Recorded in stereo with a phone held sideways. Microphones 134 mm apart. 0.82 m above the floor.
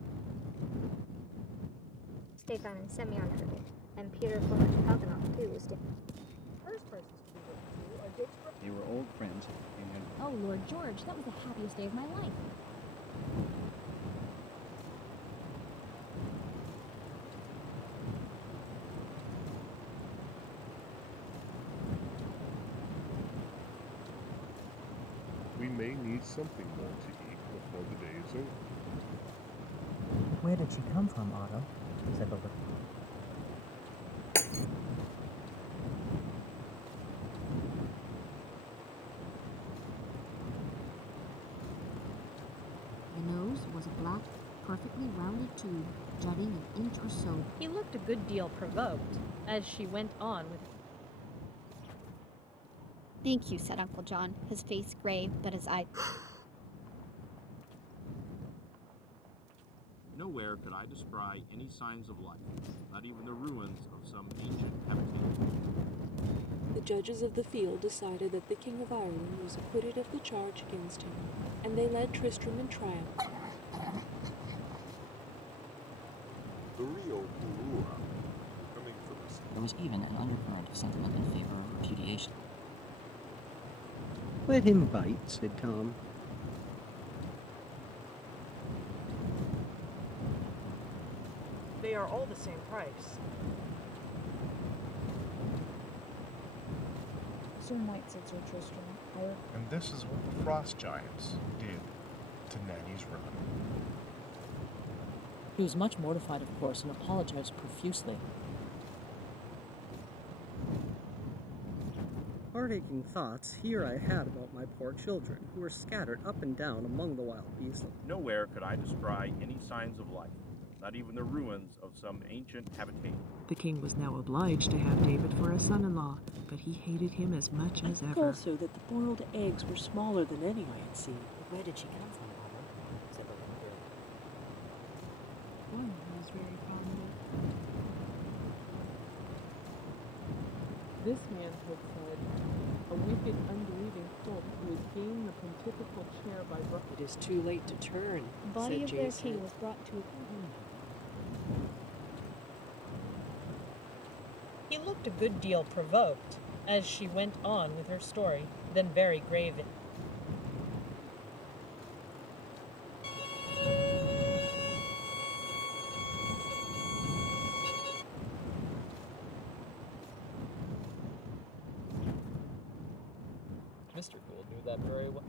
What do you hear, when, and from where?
2.4 s a woman speaking: 10° left (ahead or behind); by 5.8 s 25° right (ahead or behind)
6.7 s a woman speaking: 25° left (ahead or behind)
8.6 s a man speaking: 65° left (ahead or behind)
10.2 s a woman speaking: 35° left (ahead or behind)
25.6 s a man speaking: 5° left (ahead or behind)
30.3 s a man speaking: 25° left (ahead or behind)
34.4 s breaking glass: 20° left (ahead or behind)
43.1 s a woman speaking: 30° left (ahead or behind)
47.6 s a woman speaking: 10° right (ahead or behind)
53.2 s a woman speaking: 50° right (ahead or behind)
55.9 s breathing: 25° right (ahead or behind)
60.1 s a man speaking: 40° left (ahead or behind)
66.8 s a woman speaking: 75° right (ahead or behind)
73.2 s a dog barking: 30° right (ahead or behind)
76.8 s a man speaking: 30° right (ahead or behind)
79.5 s a man speaking: 50° left (ahead or behind)
84.5 s a man speaking: 5° left (ahead or behind)
91.8 s a woman speaking: 5° right (ahead or behind)
97.6 s a woman speaking: 55° left (ahead or behind)
99.5 s a man speaking: 5° left (ahead or behind)
105.6 s a woman speaking: 45° left (ahead or behind)
112.5 s a man speaking: 20° right (ahead or behind)
118.0 s a man speaking: 15° left (ahead or behind)
123.5 s a woman speaking: 10° right (ahead or behind)
127.8 s a woman speaking: 45° left (ahead or behind)
131.4 s a man speaking: 60° left (ahead or behind)
135.7 s a woman speaking: 85° left
141.0 s a woman speaking: 35° left (ahead or behind)
146.9 s a woman speaking: 70° left (ahead or behind)
148.4 s a woman speaking: 5° left (ahead or behind)
150.1 s a man speaking: 45° left (ahead or behind)
154.7 s a woman speaking: 65° left (ahead or behind)
163.0 s a violin: 45° left (ahead or behind)
173.9 s a man speaking: 55° left (ahead or behind)